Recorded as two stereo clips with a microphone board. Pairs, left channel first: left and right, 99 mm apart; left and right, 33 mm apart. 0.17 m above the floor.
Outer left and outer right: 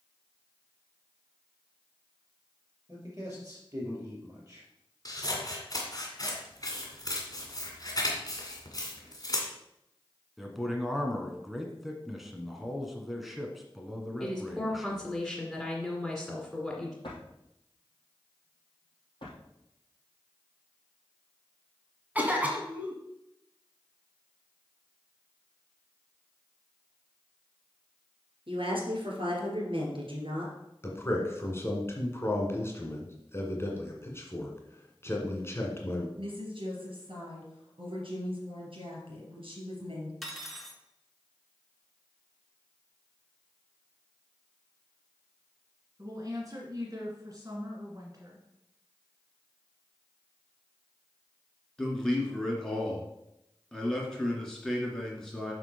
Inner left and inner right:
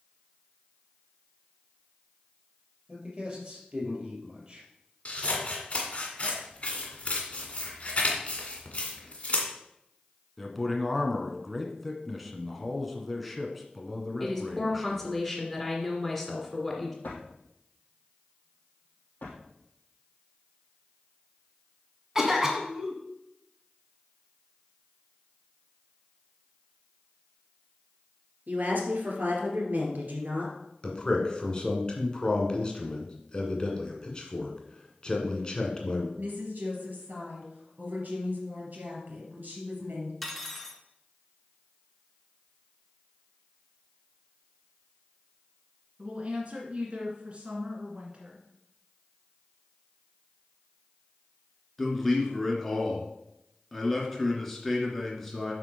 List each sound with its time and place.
2.9 s a man speaking: 35° right (ahead or behind), 4 m
5.0 s scissors: 40° left (ahead or behind), 2 m
10.4 s a man speaking: centre (ahead or behind), 1.4 m
14.2 s a woman speaking: centre (ahead or behind), 2.0 m
17.0 s a drawer: 55° left (ahead or behind), 3 m
22.1 s a cough: 15° right (ahead or behind), 1.7 m
28.5 s a woman speaking: 65° right (ahead or behind), 2.5 m
30.8 s a man speaking: 25° left (ahead or behind), 1.9 m
36.2 s a woman speaking: 65° right (ahead or behind), 3 m
40.2 s cutlery clinking: centre (ahead or behind), 1.3 m
46.0 s a woman speaking: 35° right (ahead or behind), 1.8 m
51.8 s a man speaking: 5° left (ahead or behind), 2.5 m